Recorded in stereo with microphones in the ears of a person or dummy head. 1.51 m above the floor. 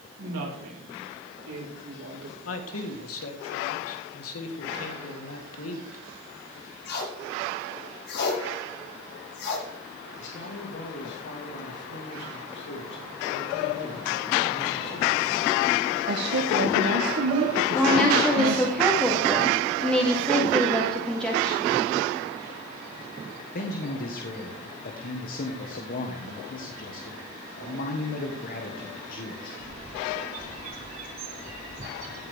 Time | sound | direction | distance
0.2 | a woman speaking | 65° right (ahead or behind) | 3.5 m
2.5 | a man speaking | 85° left | 1.9 m
6.8 | tape being pulled | 60° left (ahead or behind) | 6 m
10.2 | a man speaking | 75° left (ahead or behind) | 2.5 m
16.1 | a woman speaking | 65° right (ahead or behind) | 1.1 m
17.7 | a woman speaking | 5° left (ahead or behind) | 1.9 m
23.5 | a man speaking | 50° left (ahead or behind) | 1.5 m
29.6 | a bird | 40° right (ahead or behind) | 1.0 m